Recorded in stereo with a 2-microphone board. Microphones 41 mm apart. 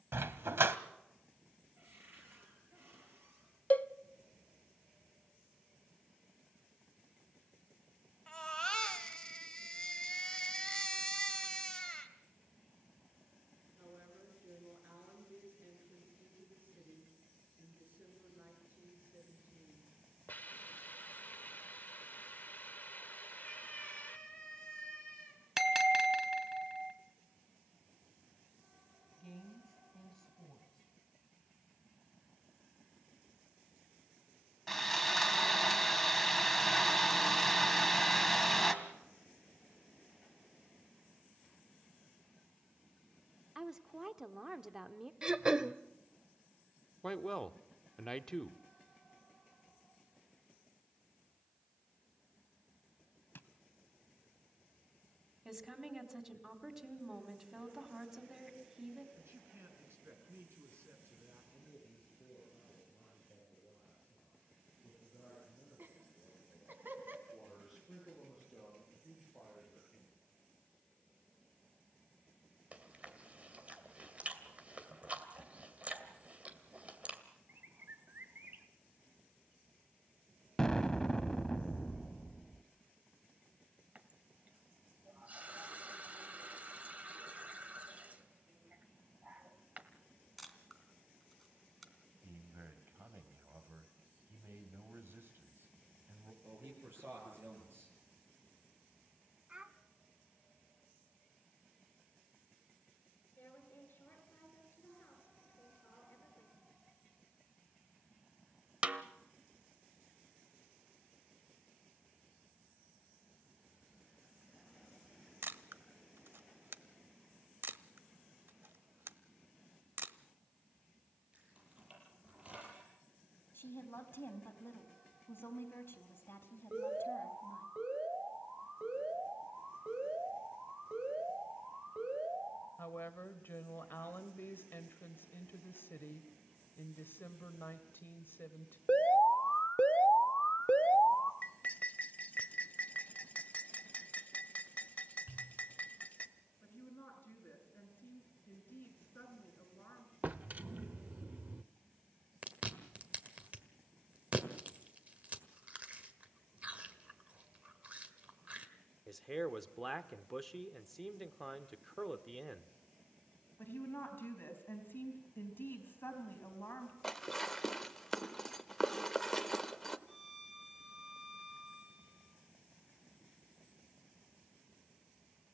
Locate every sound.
0.1 s a dog barking: 80° right, 1.0 m
1.8 s a cupboard door: 70° right (ahead or behind), 7.5 m
3.7 s a cowbell: 40° left (ahead or behind), 0.5 m
8.3 s a baby crying: 20° left (ahead or behind), 2.0 m
13.8 s a woman speaking: 55° right (ahead or behind), 8 m
20.3 s a hiss: 50° left (ahead or behind), 1.2 m
23.4 s a cat meowing: 20° left (ahead or behind), 4.5 m
25.6 s a bell: 10° right (ahead or behind), 1.5 m
29.2 s a woman speaking: 10° left (ahead or behind), 2.5 m
34.7 s sawing: 5° left (ahead or behind), 1.6 m
43.5 s a woman speaking: 10° right (ahead or behind), 0.9 m
45.2 s throat clearing: 20° right (ahead or behind), 0.7 m
47.0 s a man speaking: 15° left (ahead or behind), 0.7 m
53.4 s tapping: 70° left (ahead or behind), 1.0 m
55.5 s a woman speaking: 15° right (ahead or behind), 3.5 m
59.1 s a man speaking: 80° right, 6.5 m
61.5 s a man speaking: 25° left (ahead or behind), 8.5 m
65.8 s laughter: 55° right (ahead or behind), 3.5 m
67.3 s a man speaking: 10° right (ahead or behind), 9.5 m
72.7 s chewing: 35° right (ahead or behind), 2.5 m
77.5 s a bird: 60° right (ahead or behind), 1.5 m
80.6 s an explosion: 15° left (ahead or behind), 0.9 m
84.0 s a running tap: 35° right (ahead or behind), 1.6 m
90.4 s a camera shutter: centre (ahead or behind), 2 m
92.2 s a man speaking: 65° right (ahead or behind), 3 m
96.4 s a man speaking: 70° right (ahead or behind), 9.5 m
99.5 s a child speaking: 25° right (ahead or behind), 2 m
103.3 s a woman speaking: 50° left (ahead or behind), 8 m
108.8 s a snare drum: 30° right (ahead or behind), 0.9 m
115.4 s a camera shutter: 65° right (ahead or behind), 0.7 m
121.3 s keys jangling: 30° right (ahead or behind), 8 m
123.5 s a woman speaking: 65° left (ahead or behind), 3 m
126.7 s an alarm: 30° right (ahead or behind), 3.5 m
132.8 s a woman speaking: 60° left (ahead or behind), 1.7 m
138.9 s an alarm: 35° left (ahead or behind), 0.7 m
141.4 s cutlery clinking: 40° left (ahead or behind), 1.0 m
145.3 s a pop: 60° right (ahead or behind), 5.5 m
146.6 s a woman speaking: 50° left (ahead or behind), 6.5 m
150.2 s a drawer: 40° right (ahead or behind), 0.6 m
152.4 s chewing: 35° right (ahead or behind), 1.7 m
159.1 s a man speaking: 5° left (ahead or behind), 1.0 m
163.6 s a woman speaking: 55° left (ahead or behind), 3.5 m
167.0 s dishes clattering: 10° left (ahead or behind), 1.0 m
170.1 s a violin: 5° right (ahead or behind), 2.5 m